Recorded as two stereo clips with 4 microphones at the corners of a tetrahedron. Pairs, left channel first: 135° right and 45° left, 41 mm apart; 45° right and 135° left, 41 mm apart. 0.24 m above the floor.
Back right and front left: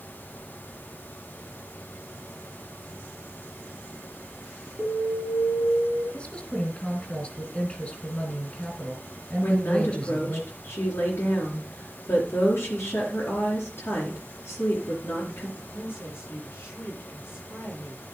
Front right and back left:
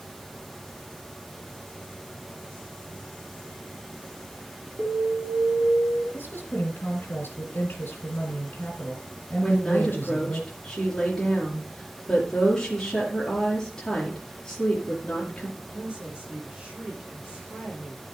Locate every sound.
4.8 s an alarm: 135° left, 3.5 m
6.1 s a woman speaking: 75° right, 4.5 m
9.4 s a woman speaking: 120° right, 4.5 m
15.6 s a woman speaking: 160° right, 7 m